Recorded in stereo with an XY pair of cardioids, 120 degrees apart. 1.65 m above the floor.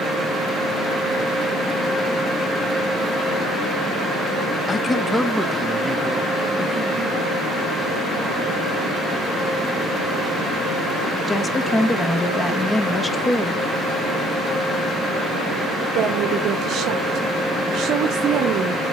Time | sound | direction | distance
4.7 | a man speaking | 30° left | 0.6 m
11.3 | a woman speaking | 15° left | 2 m
15.9 | a woman speaking | 70° right | 1.2 m